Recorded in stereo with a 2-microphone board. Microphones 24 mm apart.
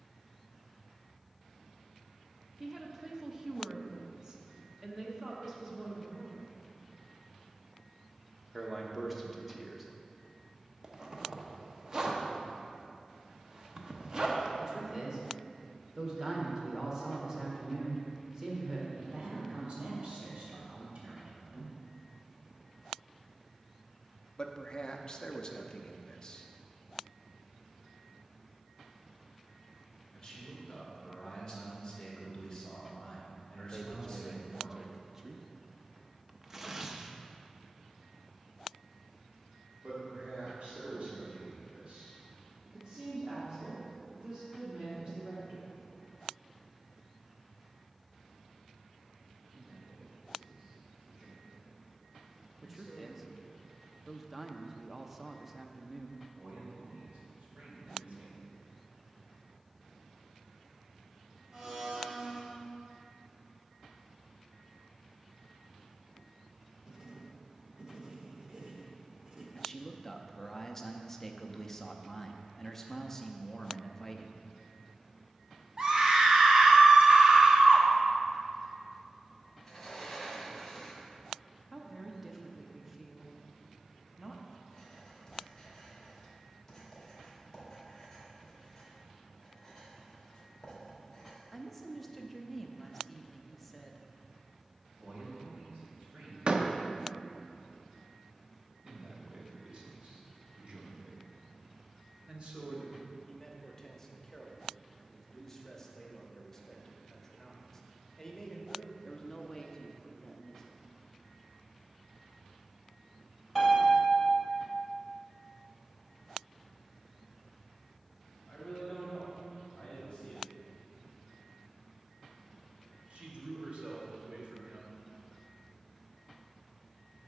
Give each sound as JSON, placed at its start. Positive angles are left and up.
{"t": 2.6, "sound": "a woman speaking", "side_deg": -10, "distance_m": 0.7}
{"t": 8.5, "sound": "a man speaking", "side_deg": -5, "distance_m": 1.0}
{"t": 10.8, "sound": "a zipper", "side_deg": -30, "distance_m": 0.8}
{"t": 14.6, "sound": "a man speaking", "side_deg": -25, "distance_m": 1.6}
{"t": 19.0, "sound": "a man speaking", "side_deg": -55, "distance_m": 2.5}
{"t": 24.4, "sound": "a man speaking", "side_deg": 35, "distance_m": 0.6}
{"t": 30.1, "sound": "a man speaking", "side_deg": 20, "distance_m": 2.0}
{"t": 33.7, "sound": "tearing paper", "side_deg": -15, "distance_m": 0.6}
{"t": 39.8, "sound": "a man speaking", "side_deg": -55, "distance_m": 1.4}
{"t": 42.7, "sound": "a woman speaking", "side_deg": -35, "distance_m": 1.5}
{"t": 49.5, "sound": "a man speaking", "side_deg": -25, "distance_m": 2.0}
{"t": 52.6, "sound": "a man speaking", "side_deg": -10, "distance_m": 0.6}
{"t": 56.4, "sound": "a man speaking", "side_deg": -75, "distance_m": 2.5}
{"t": 61.5, "sound": "a blender", "side_deg": -30, "distance_m": 1.4}
{"t": 66.9, "sound": "writing", "side_deg": -35, "distance_m": 1.1}
{"t": 69.5, "sound": "a man speaking", "side_deg": 15, "distance_m": 0.5}
{"t": 75.8, "sound": "a scream", "side_deg": -35, "distance_m": 1.1}
{"t": 79.6, "sound": "a sliding door", "side_deg": 10, "distance_m": 1.9}
{"t": 81.7, "sound": "a woman speaking", "side_deg": -5, "distance_m": 0.8}
{"t": 84.7, "sound": "writing", "side_deg": 10, "distance_m": 2.5}
{"t": 91.5, "sound": "a woman speaking", "side_deg": 0, "distance_m": 0.6}
{"t": 95.0, "sound": "a man speaking", "side_deg": -55, "distance_m": 2.0}
{"t": 96.5, "sound": "a door slam", "side_deg": -45, "distance_m": 0.6}
{"t": 98.8, "sound": "a man speaking", "side_deg": -45, "distance_m": 1.4}
{"t": 103.3, "sound": "a man speaking", "side_deg": 20, "distance_m": 1.0}
{"t": 109.0, "sound": "a man speaking", "side_deg": 20, "distance_m": 0.6}
{"t": 113.5, "sound": "a piano", "side_deg": 0, "distance_m": 2.5}
{"t": 118.5, "sound": "a man speaking", "side_deg": 35, "distance_m": 1.8}
{"t": 123.1, "sound": "a man speaking", "side_deg": -55, "distance_m": 1.5}